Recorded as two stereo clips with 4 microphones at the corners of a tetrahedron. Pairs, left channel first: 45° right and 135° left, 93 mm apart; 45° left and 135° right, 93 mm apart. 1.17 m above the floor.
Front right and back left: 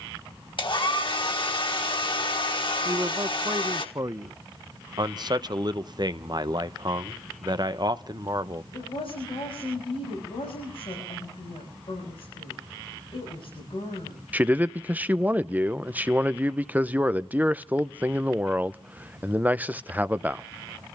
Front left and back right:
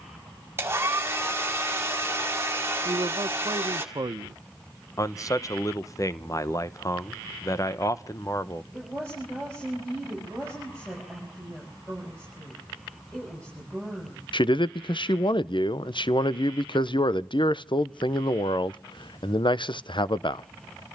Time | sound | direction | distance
0.6 | a hair dryer | 75° right | 1.6 m
2.9 | a man speaking | straight behind | 0.5 m
5.0 | a man speaking | 95° left | 0.9 m
8.7 | a woman speaking | 30° right | 8 m
14.3 | a man speaking | 65° left | 0.6 m